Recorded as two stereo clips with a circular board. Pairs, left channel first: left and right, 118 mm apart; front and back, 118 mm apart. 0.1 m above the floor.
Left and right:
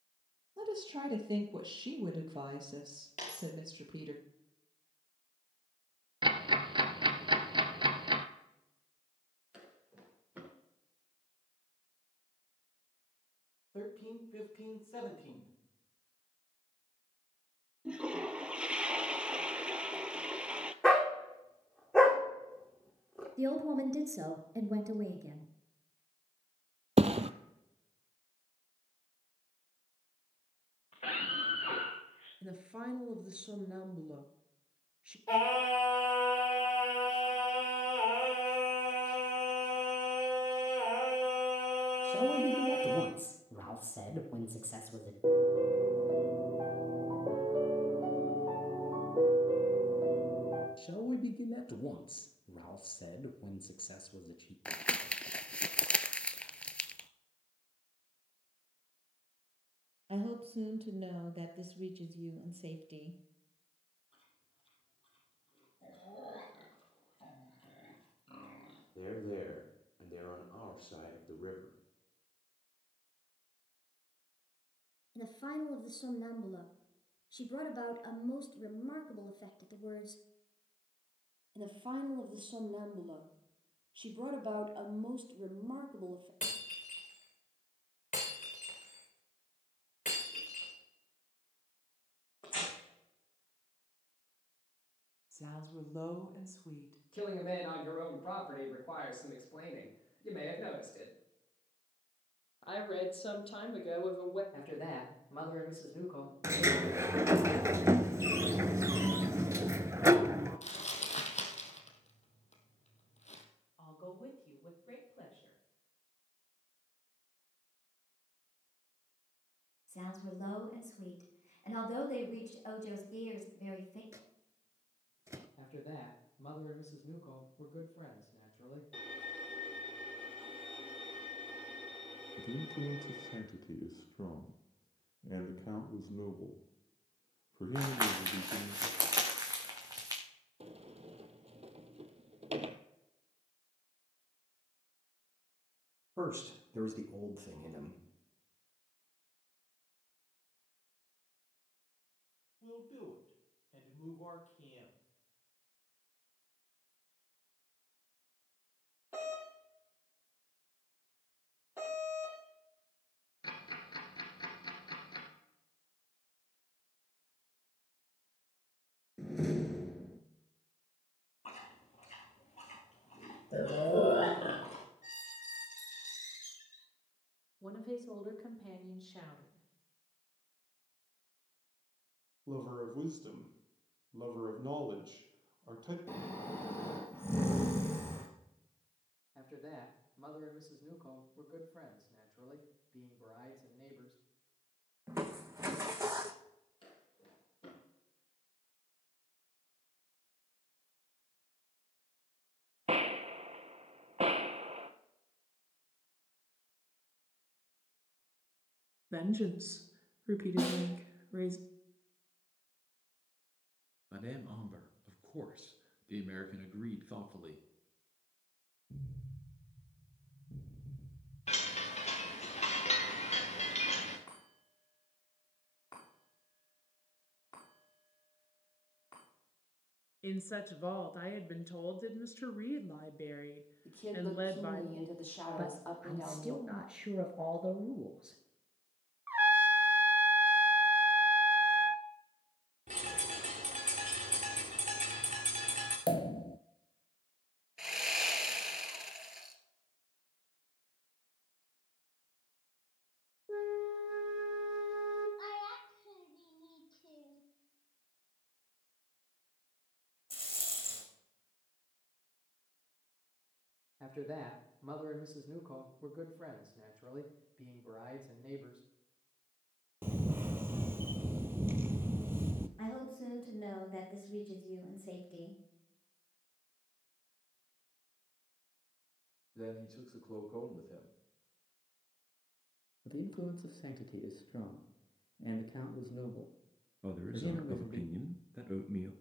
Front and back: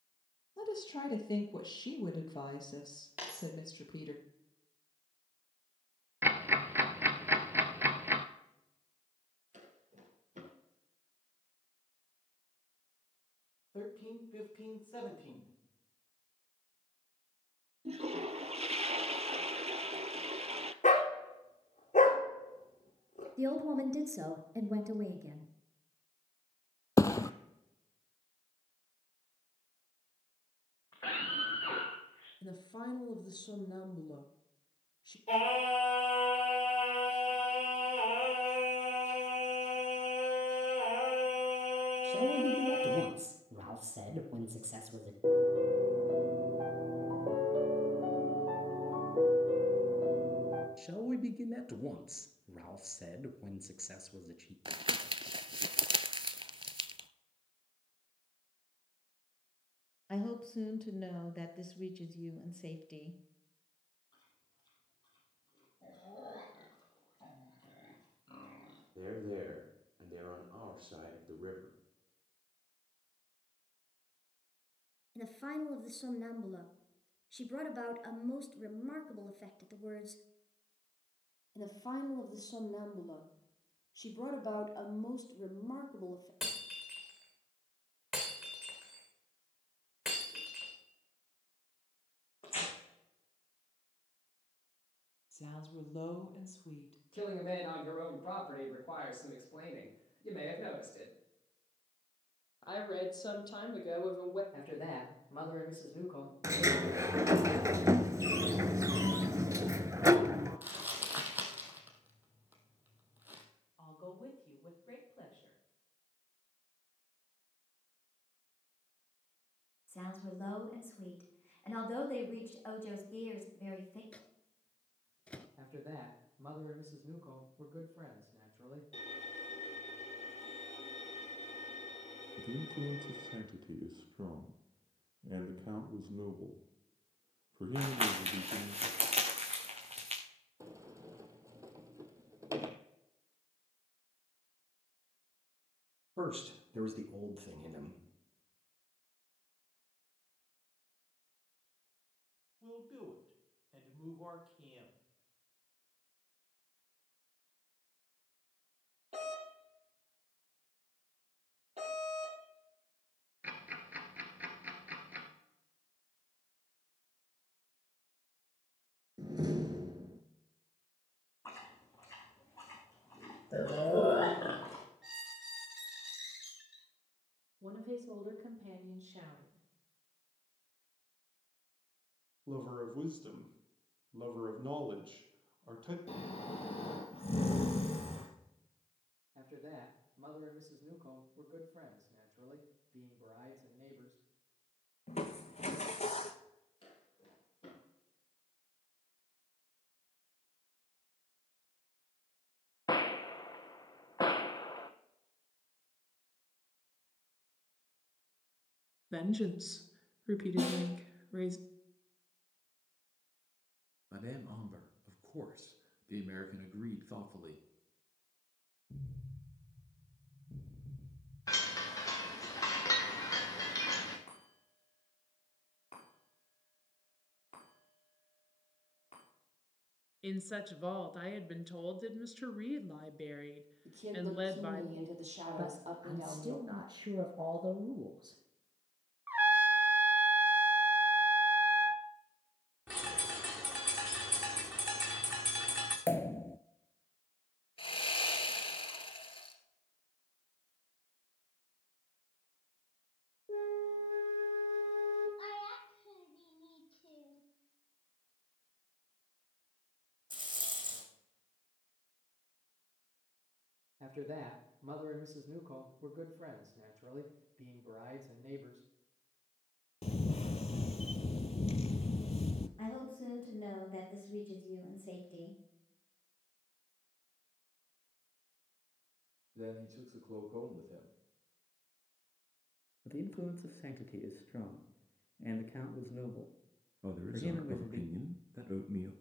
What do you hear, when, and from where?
0.6 s a woman speaking: 45° right, 1.7 m
3.2 s a dropped coin: 100° left, 4.5 m
6.2 s ticking: 115° right, 1.0 m
9.5 s footsteps: 175° right, 4.5 m; by 10.6 s 165° right, 4.5 m
13.7 s a man speaking: 50° left, 7 m
17.9 s a toilet flushing: 170° right, 0.7 m
20.8 s a dog barking: 5° left, 3 m
23.4 s a woman speaking: 135° right, 1.6 m
27.0 s a thud: 65° right, 0.5 m
30.9 s a scream: 60° left, 5.5 m
32.4 s a woman speaking: 15° right, 1.6 m
35.3 s singing: 30° left, 6 m
42.0 s a man speaking: 165° left, 3.5 m
45.2 s a piano: 145° right, 2.5 m
50.8 s a man speaking: 95° left, 1.8 m
54.6 s crumpling: 165° left, 0.5 m
60.1 s a woman speaking: 80° right, 1.8 m
64.1 s chewing: 50° left, 4 m
69.0 s a man speaking: 135° left, 4 m
75.2 s a woman speaking: 85° left, 1.5 m
81.5 s a woman speaking: 50° right, 2 m
86.4 s breaking glass: 90° left, 5 m
92.4 s tearing paper: 40° left, 5 m
95.3 s a woman speaking: 25° left, 2.5 m
97.1 s a man speaking: 45° left, 7 m
102.6 s a woman speaking: 55° left, 3 m
104.5 s a man speaking: 50° left, 7 m
106.4 s a sliding door: 140° right, 0.7 m
110.6 s crumpling: 105° left, 2 m
113.8 s a woman speaking: 55° left, 8 m
119.9 s a woman speaking: 75° left, 6.5 m
124.1 s a microwave: 65° right, 0.9 m
125.6 s a man speaking: 110° left, 3.5 m
128.9 s a violin: 10° left, 3 m
132.4 s a man speaking: 140° left, 2 m
137.8 s crumpling: 150° right, 2.5 m
140.6 s a sliding door: 115° right, 1.1 m
146.2 s a man speaking: 160° right, 3.5 m
152.6 s a man speaking: 95° left, 4 m
159.1 s a doorbell: 160° right, 5 m
163.4 s ticking: 110° left, 2 m
169.2 s a door slam: straight behind, 1.3 m
171.4 s chewing: 65° left, 3.5 m
175.0 s a squeak: 95° left, 5 m
177.6 s a woman speaking: 175° left, 4 m
182.5 s a man speaking: 140° right, 3 m
186.1 s snoring: 25° left, 3 m
189.3 s a man speaking: straight behind, 5.5 m
195.1 s crushing: 20° right, 1.5 m
196.8 s footsteps: 45° left, 7.5 m
202.9 s a gunshot: 60° right, 1.3 m
209.1 s a woman speaking: 95° right, 1.3 m
210.6 s a snare drum: 170° left, 4.5 m
214.1 s a man speaking: 155° right, 1.5 m
218.9 s an explosion: 70° left, 6.5 m
221.5 s a chime: 60° left, 2.5 m
224.3 s a chime: 35° left, 6.5 m
230.2 s a woman speaking: 90° left, 1.2 m
233.8 s a woman speaking: 165° left, 4.5 m
235.6 s a man speaking: 170° right, 1.4 m
239.3 s a trumpet: 135° right, 0.5 m
242.9 s a bird: 105° right, 3 m
246.1 s a pop: 65° left, 0.5 m
247.8 s sawing: 5° right, 1.8 m
253.5 s a flute: straight ahead, 2.5 m
255.4 s a child speaking: 40° left, 2 m
260.3 s a rattle: 130° left, 4 m
264.0 s a man speaking: 170° right, 5 m
270.0 s a camera shutter: 20° right, 0.7 m
272.8 s a woman speaking: 45° left, 5.5 m
279.6 s a man speaking: 175° left, 5 m
283.1 s a man speaking: 65° left, 2 m
287.0 s a man speaking: 155° right, 1.2 m